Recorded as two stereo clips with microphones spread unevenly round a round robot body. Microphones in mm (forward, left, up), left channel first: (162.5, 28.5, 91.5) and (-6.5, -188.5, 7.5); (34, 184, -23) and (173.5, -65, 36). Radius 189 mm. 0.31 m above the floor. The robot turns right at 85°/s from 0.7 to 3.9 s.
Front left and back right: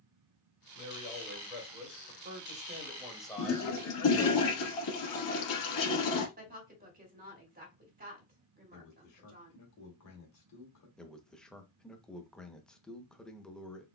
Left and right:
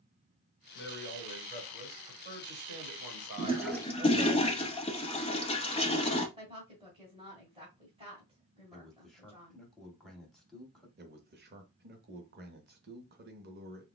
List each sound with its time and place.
0.8 s a man speaking: 110° left, 1.8 m; by 4.4 s 15° left, 1.8 m
3.4 s a toilet flushing: 5° left, 1.5 m; by 6.3 s 50° left, 1.5 m
6.4 s a woman speaking: 140° right, 2 m
8.7 s a man speaking: 40° left, 2 m
11.0 s a man speaking: 80° right, 0.9 m